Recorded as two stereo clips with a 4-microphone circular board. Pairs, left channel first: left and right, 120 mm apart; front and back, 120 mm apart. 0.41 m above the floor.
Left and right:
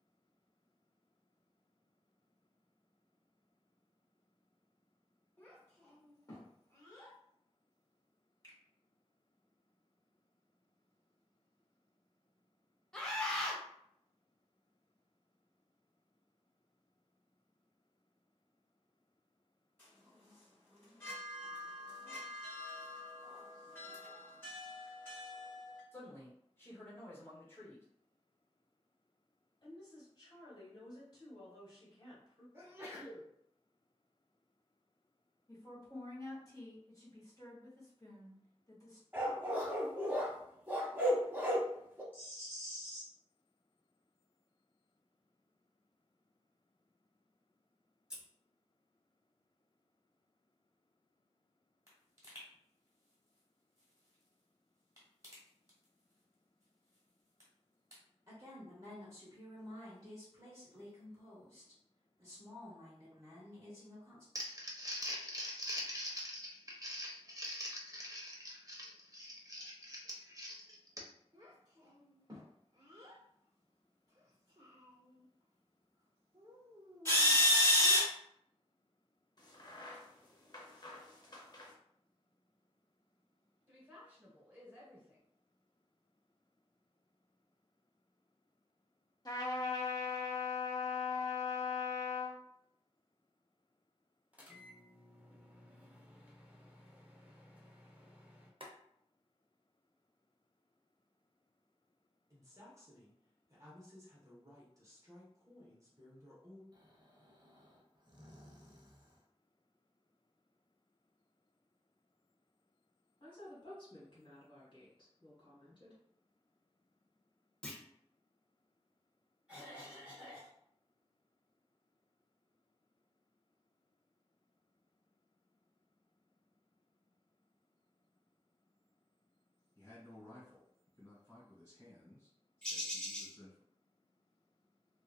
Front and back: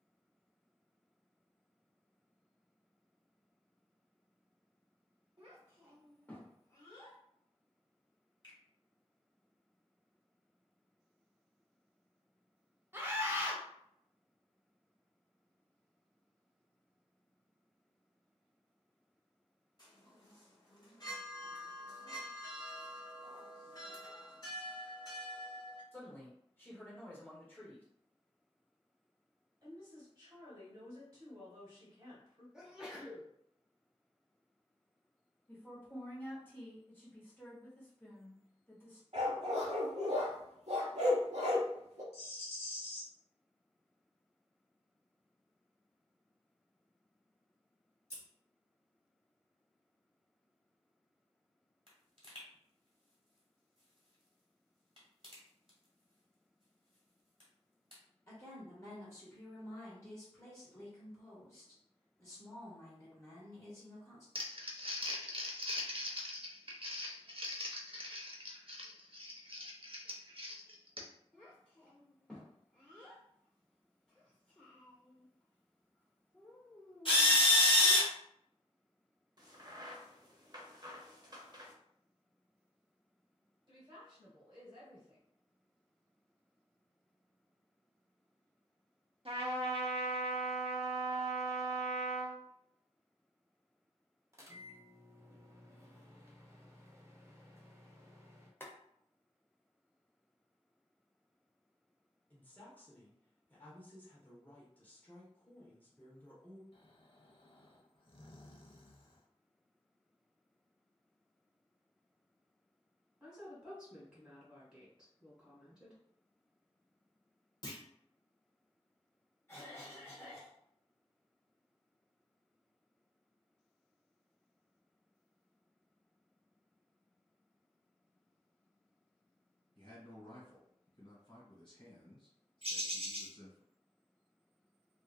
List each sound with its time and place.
5.4 s a child speaking: 155° left, 1.1 m; by 7.2 s 25° left, 1.4 m
8.4 s a finger snap: 35° left, 1.4 m
12.9 s a scream: 160° left, 0.8 m
19.8 s a chime: 25° left, 1.8 m
25.9 s a man speaking: 50° left, 1.2 m
29.6 s a woman speaking: 125° left, 1.3 m
32.5 s a sneeze: 105° right, 0.9 m
35.5 s a woman speaking: 60° left, 1.5 m
39.1 s a dog barking: 165° right, 0.7 m
42.1 s a rattle: 20° left, 1.4 m
48.1 s scissors: 5° right, 1.0 m
51.9 s a pop: 150° right, 1.2 m
58.3 s a woman speaking: 45° right, 1.2 m
64.3 s crumpling: 145° right, 0.5 m
71.3 s a child speaking: 75° right, 0.5 m
77.0 s a drill: 25° left, 1.7 m
79.4 s a crack: 135° left, 0.6 m
83.7 s a woman speaking: 160° right, 1.5 m
89.2 s a trumpet: 145° left, 0.5 m
94.3 s a microwave: 155° right, 0.6 m
98.6 s boiling: 65° right, 0.6 m
102.3 s a woman speaking: 60° right, 1.0 m
106.7 s snoring: 40° right, 0.5 m
113.2 s a woman speaking: 100° left, 1.5 m
117.6 s a clunk: 15° left, 0.7 m
119.5 s a cough: 20° right, 1.4 m
129.8 s a man speaking: 25° left, 1.8 m
132.6 s a bird: 170° left, 0.7 m